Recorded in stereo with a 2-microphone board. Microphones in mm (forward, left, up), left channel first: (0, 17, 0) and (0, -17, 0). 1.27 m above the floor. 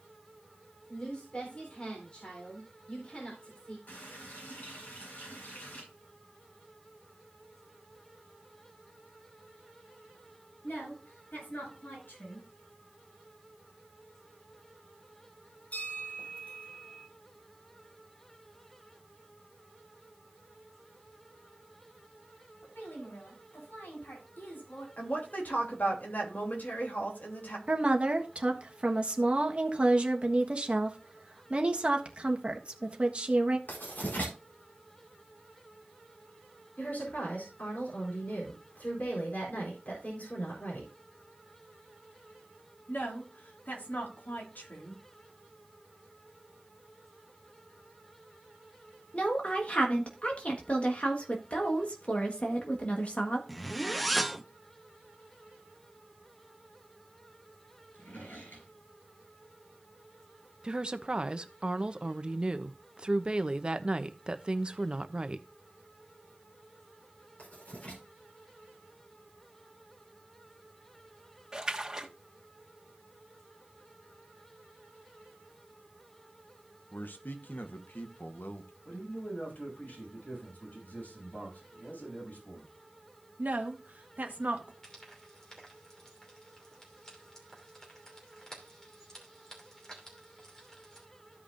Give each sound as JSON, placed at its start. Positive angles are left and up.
{"t": 0.9, "sound": "a woman speaking", "side_deg": 25, "distance_m": 3.5}
{"t": 3.9, "sound": "a running tap", "side_deg": 50, "distance_m": 5.5}
{"t": 10.6, "sound": "a woman speaking", "side_deg": 75, "distance_m": 8.0}
{"t": 15.7, "sound": "a bell", "side_deg": 45, "distance_m": 7.5}
{"t": 22.6, "sound": "a woman speaking", "side_deg": 85, "distance_m": 4.0}
{"t": 25.0, "sound": "a woman speaking", "side_deg": 55, "distance_m": 3.0}
{"t": 27.7, "sound": "a woman speaking", "side_deg": -35, "distance_m": 1.3}
{"t": 33.7, "sound": "writing", "side_deg": 60, "distance_m": 4.5}
{"t": 36.8, "sound": "a woman speaking", "side_deg": 50, "distance_m": 4.0}
{"t": 42.9, "sound": "a woman speaking", "side_deg": 60, "distance_m": 2.0}
{"t": 49.1, "sound": "a woman speaking", "side_deg": 40, "distance_m": 1.3}
{"t": 53.5, "sound": "a zipper", "side_deg": 5, "distance_m": 0.6}
{"t": 57.9, "sound": "a drawer", "side_deg": 80, "distance_m": 6.5}
{"t": 60.6, "sound": "a woman speaking", "side_deg": -25, "distance_m": 0.7}
{"t": 67.4, "sound": "writing", "side_deg": 45, "distance_m": 4.0}
{"t": 71.5, "sound": "a splash", "side_deg": -20, "distance_m": 1.3}
{"t": 76.9, "sound": "a man speaking", "side_deg": 70, "distance_m": 1.2}
{"t": 78.8, "sound": "a man speaking", "side_deg": 50, "distance_m": 7.5}
{"t": 83.4, "sound": "a woman speaking", "side_deg": -60, "distance_m": 1.3}
{"t": 84.8, "sound": "frying", "side_deg": 15, "distance_m": 3.0}